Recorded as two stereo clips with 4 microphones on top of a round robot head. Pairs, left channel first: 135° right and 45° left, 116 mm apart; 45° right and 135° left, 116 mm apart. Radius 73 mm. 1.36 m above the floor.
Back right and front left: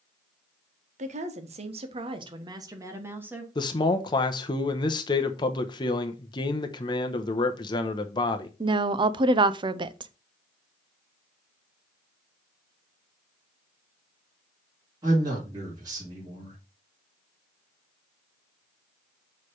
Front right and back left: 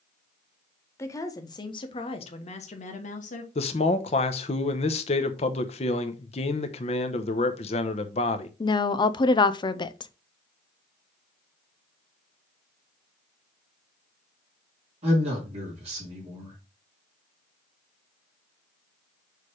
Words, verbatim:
The small class who, in this state of public feeling, gain the command of the representative body. No, I'll put it off for a bit. I'm not nervous anymore.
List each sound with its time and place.
1.0 s a woman speaking: 25° left, 1.3 m; by 3.5 s 35° right, 1.4 m
3.5 s a man speaking: 85° right, 0.9 m
8.6 s a woman speaking: straight ahead, 0.6 m
15.0 s a man speaking: 100° left, 3 m